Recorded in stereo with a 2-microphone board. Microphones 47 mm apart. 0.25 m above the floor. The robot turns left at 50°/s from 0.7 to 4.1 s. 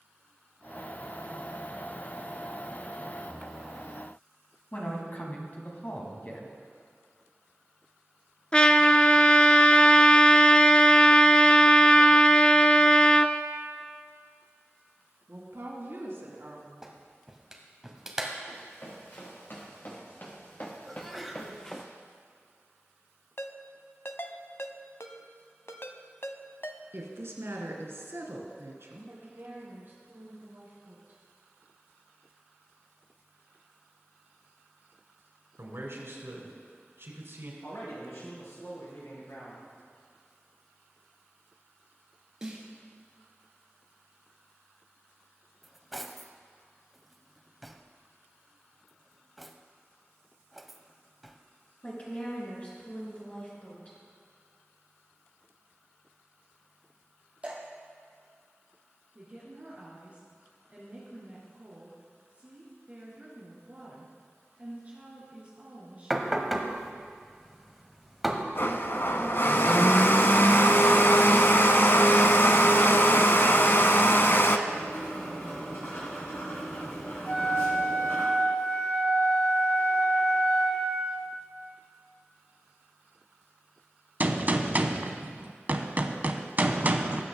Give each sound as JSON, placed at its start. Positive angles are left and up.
{"t": 4.7, "sound": "a man speaking", "side_deg": 40, "distance_m": 2.0}
{"t": 8.5, "sound": "a trumpet", "side_deg": 20, "distance_m": 0.5}
{"t": 15.3, "sound": "a woman speaking", "side_deg": -55, "distance_m": 2.5}
{"t": 16.8, "sound": "a clap", "side_deg": -10, "distance_m": 1.4}
{"t": 18.5, "sound": "running footsteps", "side_deg": 50, "distance_m": 5.0}
{"t": 20.9, "sound": "a sneeze", "side_deg": 5, "distance_m": 1.7}
{"t": 23.4, "sound": "a ringtone", "side_deg": 55, "distance_m": 0.7}
{"t": 26.9, "sound": "a woman speaking", "side_deg": -65, "distance_m": 3.0}
{"t": 29.1, "sound": "a woman speaking", "side_deg": -45, "distance_m": 2.5}
{"t": 35.6, "sound": "a man speaking", "side_deg": -60, "distance_m": 2.5}
{"t": 37.6, "sound": "a man speaking", "side_deg": 75, "distance_m": 5.0}
{"t": 42.4, "sound": "a snare drum", "side_deg": -15, "distance_m": 3.5}
{"t": 45.6, "sound": "cutlery clinking", "side_deg": 0, "distance_m": 0.7}
{"t": 51.8, "sound": "a woman speaking", "side_deg": 30, "distance_m": 4.0}
{"t": 57.4, "sound": "dripping", "side_deg": -25, "distance_m": 3.0}
{"t": 59.1, "sound": "a woman speaking", "side_deg": -30, "distance_m": 3.5}
{"t": 66.1, "sound": "knocking", "side_deg": 0, "distance_m": 1.0}
{"t": 68.5, "sound": "a blender", "side_deg": 55, "distance_m": 0.7}
{"t": 74.7, "sound": "writing", "side_deg": 60, "distance_m": 3.0}
{"t": 77.2, "sound": "a flute", "side_deg": 35, "distance_m": 2.5}
{"t": 84.2, "sound": "a gunshot", "side_deg": -40, "distance_m": 0.7}